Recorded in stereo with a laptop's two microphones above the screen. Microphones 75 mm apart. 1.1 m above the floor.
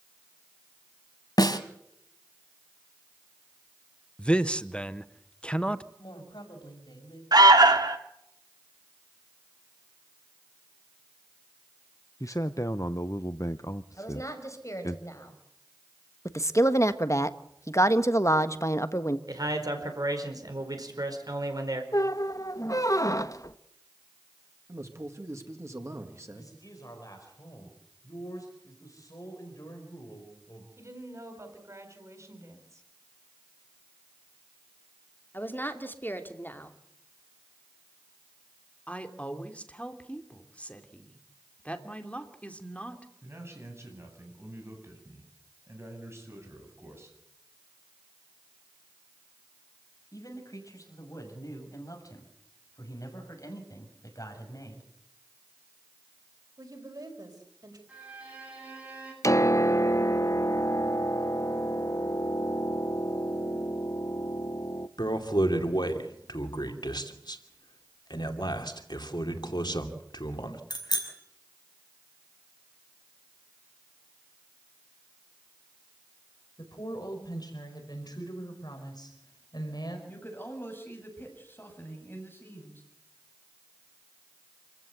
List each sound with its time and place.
1.4 s a snare drum: 60° left (ahead or behind), 1.6 m
4.2 s a man speaking: 15° left (ahead or behind), 0.8 m
6.0 s a woman speaking: 85° left, 5.5 m
7.3 s an alarm: 65° right (ahead or behind), 1.5 m
12.2 s a man speaking: 45° left (ahead or behind), 0.6 m
14.0 s a woman speaking: 45° left (ahead or behind), 5 m
16.2 s a woman speaking: 40° left (ahead or behind), 1.3 m
19.3 s a man speaking: 55° right (ahead or behind), 4.5 m
21.9 s a squeak: 50° left (ahead or behind), 0.9 m
24.7 s a man speaking: 40° right (ahead or behind), 2.0 m
26.4 s a man speaking: 50° left (ahead or behind), 5 m
30.8 s a woman speaking: 45° right (ahead or behind), 4 m
35.3 s a woman speaking: 30° left (ahead or behind), 2.5 m
38.9 s a woman speaking: 15° left (ahead or behind), 2.5 m
43.2 s a man speaking: 35° right (ahead or behind), 8.5 m
50.1 s a man speaking: 50° left (ahead or behind), 6.5 m
56.6 s a woman speaking: 60° right (ahead or behind), 5 m
57.9 s a violin: 15° right (ahead or behind), 9 m
59.2 s a piano: 45° left (ahead or behind), 0.7 m
65.0 s a man speaking: 75° left (ahead or behind), 2.5 m
70.7 s a bicycle bell: 70° left (ahead or behind), 5.5 m
76.6 s a woman speaking: 65° left (ahead or behind), 5.5 m
80.1 s a man speaking: 30° left (ahead or behind), 7.5 m